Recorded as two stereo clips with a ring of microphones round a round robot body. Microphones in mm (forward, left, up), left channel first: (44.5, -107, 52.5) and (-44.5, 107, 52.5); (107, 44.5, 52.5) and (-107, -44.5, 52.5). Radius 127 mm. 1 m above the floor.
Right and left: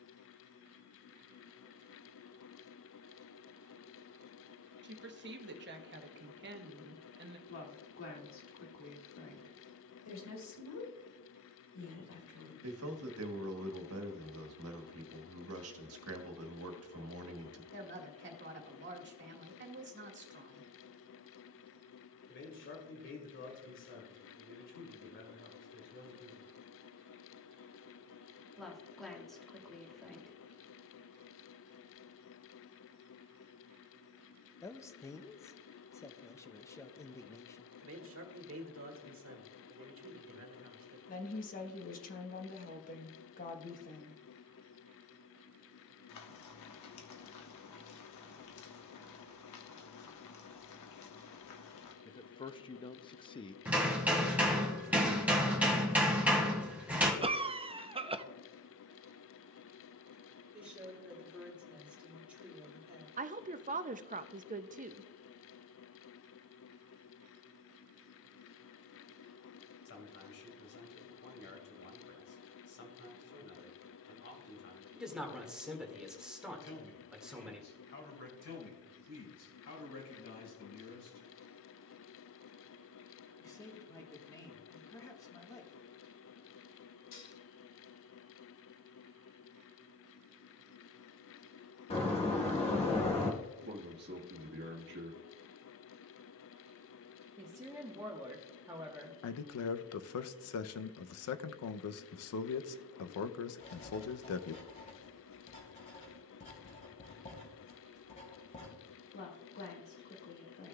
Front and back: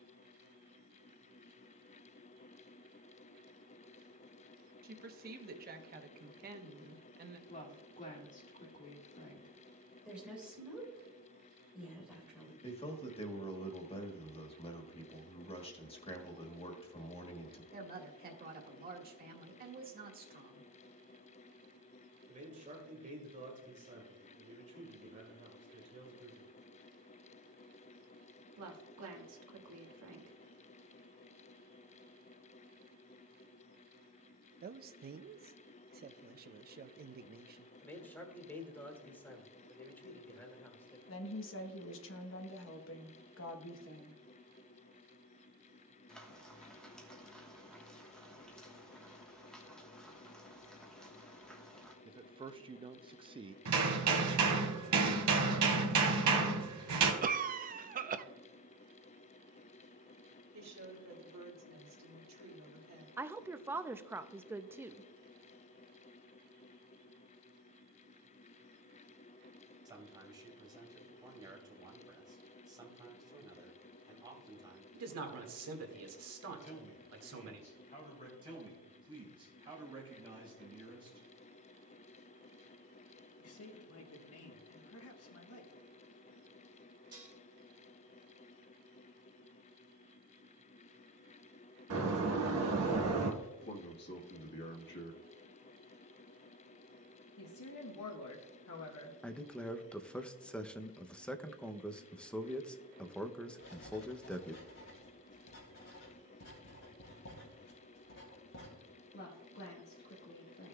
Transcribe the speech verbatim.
She perceived that Jack had a companion, and that... Fluff glanced quickly at Frank. There's no smoke? He added after... They felt that they were a little better than those meadow people who rushed and scrambled and worked from morning until... Their mother had brought up a large family and was not strong. The men sharply bade the dogs be silent, and they retreated behind the house, their tails wagging. Fluff glanced quickly at Frank. Those things? Said Felicia with show indignation. The men sharply bade the dogs be silent, and they retreated behind the house. Their... Then he said he was turned unto helping. God be thanked. If at first you don't succeed... He showed her the bird's nest in a tree overhead. I hope your father's crop is good too. Sometimes she presented one mare to one breast, sometimes to another, and oftentimes... He does not run a sympathy as a stunt. Tell me, like so please, many... How to rec- tell me, please, how to recognize the nearest... You saved my good name, and perhaps my life. Flung himself into the armchair. The Assyrian warlord, however... I declare the first session of the Second Congress of Soviets of Workers and Soldiers debut. Fluff glanced quickly at Frank.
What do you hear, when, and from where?
4.8 s a woman speaking: 155° left, 1.1 m
7.5 s a woman speaking: 35° right, 2 m
10.1 s a woman speaking: 70° right, 4 m
12.6 s a man speaking: 90° left, 1.5 m
17.7 s a woman speaking: 150° left, 1.9 m
22.3 s a man speaking: 100° right, 2 m
28.6 s a woman speaking: 155° right, 1.7 m
34.6 s a man speaking: 140° right, 0.5 m
37.8 s a man speaking: 105° left, 1.6 m
41.1 s a woman speaking: 10° right, 1.2 m
46.1 s frying: 65° right, 1.4 m
52.0 s a man speaking: 115° right, 0.6 m
53.6 s hammering: 165° right, 1.6 m
57.2 s a cough: 170° left, 0.7 m
60.5 s a woman speaking: 165° right, 2 m
63.2 s a woman speaking: 130° left, 0.6 m
69.8 s a man speaking: 85° right, 2.5 m
75.0 s a man speaking: 160° right, 1.9 m
76.6 s a man speaking: 35° right, 3 m
78.4 s a man speaking: 90° right, 4 m
83.4 s a man speaking: 5° left, 1.5 m
87.1 s dishes clattering: 85° right, 2 m
91.9 s a door slam: 135° right, 1.6 m
93.4 s a man speaking: 65° left, 1.4 m
97.4 s a woman speaking: 35° left, 1.3 m
99.2 s a man speaking: 65° right, 0.7 m
103.6 s writing: 10° right, 3 m
109.1 s a woman speaking: 25° right, 1.3 m